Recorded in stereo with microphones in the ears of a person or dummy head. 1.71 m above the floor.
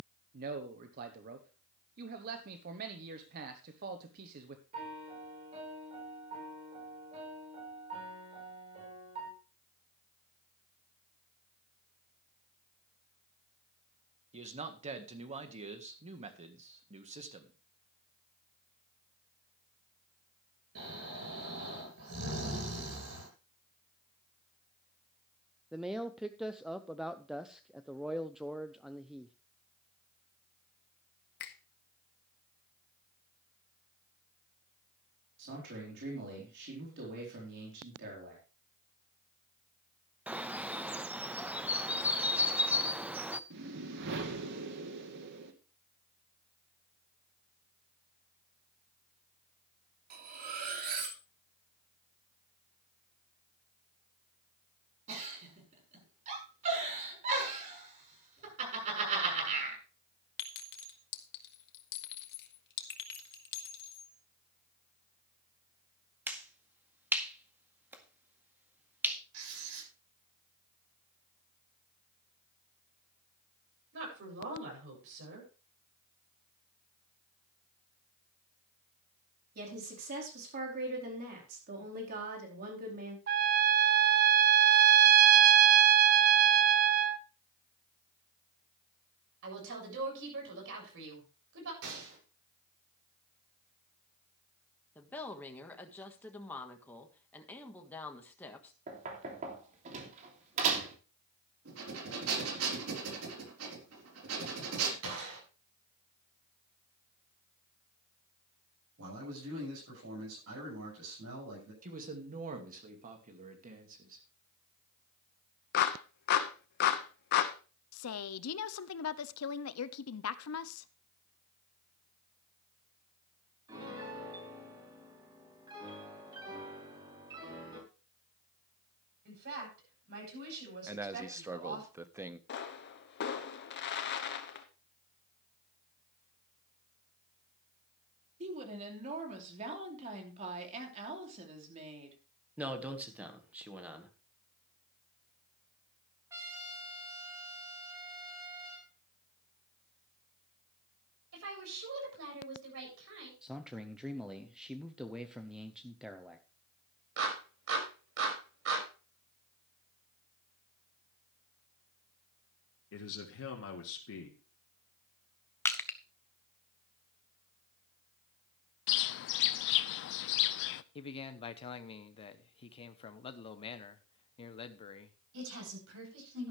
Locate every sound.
0.3 s a man speaking: 50° right (ahead or behind), 1.1 m
4.7 s a piano: 35° right (ahead or behind), 4.5 m
14.3 s a man speaking: 40° right (ahead or behind), 1.6 m
20.8 s snoring: 80° right, 9 m
25.7 s a man speaking: 5° right (ahead or behind), 0.5 m
31.4 s a finger snap: 55° left (ahead or behind), 1.3 m
35.4 s a man speaking: 65° right (ahead or behind), 4 m
40.3 s a bird: 10° right (ahead or behind), 0.6 m
43.5 s a whoosh: 70° right (ahead or behind), 1.6 m
50.1 s cutlery clinking: 55° right (ahead or behind), 2.5 m
55.1 s a giggle: 40° right (ahead or behind), 7 m
60.4 s a clink: 60° left (ahead or behind), 1.8 m
66.3 s a finger snap: 10° right (ahead or behind), 1.9 m
69.3 s writing: 80° right, 7.5 m
73.9 s a woman speaking: 65° right (ahead or behind), 8 m
79.5 s a woman speaking: 55° right (ahead or behind), 4.5 m
83.3 s a trumpet: 50° right (ahead or behind), 1.2 m
89.4 s a woman speaking: 65° right (ahead or behind), 7 m
91.8 s a gunshot: 75° right (ahead or behind), 7.5 m
95.0 s a woman speaking: 10° left (ahead or behind), 1.6 m
98.9 s knocking: 40° right (ahead or behind), 3 m
101.7 s breathing: 85° right, 4 m
105.0 s a gunshot: 80° right, 8 m
109.0 s a man speaking: 85° right, 7 m
111.8 s a man speaking: 50° right (ahead or behind), 2.5 m
115.7 s a clap: 55° left (ahead or behind), 1.4 m
117.9 s a woman speaking: 85° left, 0.8 m
123.7 s a piano: 20° right (ahead or behind), 5.5 m
129.2 s a woman speaking: 55° right (ahead or behind), 9 m
130.9 s a man speaking: 15° right (ahead or behind), 0.7 m
132.5 s a pop: 60° left (ahead or behind), 1.1 m
138.4 s a woman speaking: 35° right (ahead or behind), 3 m
142.6 s a man speaking: 5° right (ahead or behind), 1.6 m
146.3 s a trumpet: 15° right (ahead or behind), 2.5 m
151.3 s a woman speaking: 85° right, 7.5 m
153.4 s a man speaking: centre (ahead or behind), 0.7 m
157.2 s a clap: 75° right (ahead or behind), 6 m
162.9 s a man speaking: 75° left (ahead or behind), 1.6 m
165.7 s crushing: 10° left (ahead or behind), 0.7 m
168.9 s a bird: 60° left (ahead or behind), 0.5 m
170.9 s a man speaking: 30° left (ahead or behind), 0.8 m
175.3 s a woman speaking: 80° right, 8 m